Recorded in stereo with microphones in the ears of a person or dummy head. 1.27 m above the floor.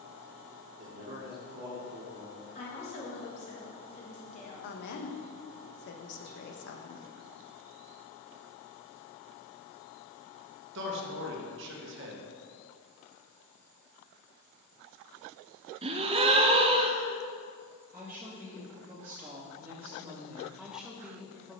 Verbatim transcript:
It never has been bought before. I also hope so for this tale. Amen, said Missus Ray solemnly. Thor snorted and shook his head. I shall be in the bookstall next Monday. I shall be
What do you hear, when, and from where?
0.8 s a man speaking: 55° right (ahead or behind), 2.5 m
2.5 s a woman speaking: 35° left (ahead or behind), 1.8 m
4.6 s a woman speaking: 60° left (ahead or behind), 0.9 m
10.8 s a man speaking: 60° right (ahead or behind), 1.1 m
15.8 s a gasp: 25° right (ahead or behind), 0.5 m
17.9 s a woman speaking: 10° right (ahead or behind), 1.9 m
20.6 s a woman speaking: 5° right (ahead or behind), 1.1 m